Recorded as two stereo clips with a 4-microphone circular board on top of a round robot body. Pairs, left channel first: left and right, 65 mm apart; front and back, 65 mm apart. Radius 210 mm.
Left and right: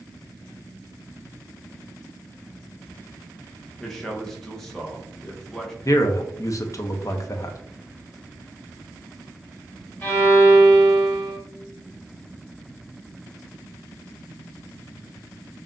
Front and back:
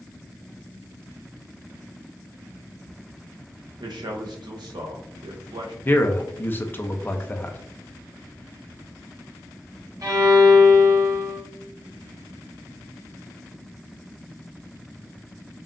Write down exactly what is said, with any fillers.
His shell is still soft. If flesh... Hera used it to look like that.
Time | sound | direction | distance
3.8 | a man speaking | 175° left | 1.0 m
5.8 | a man speaking | 55° left | 0.8 m
10.0 | a violin | 150° left | 1.6 m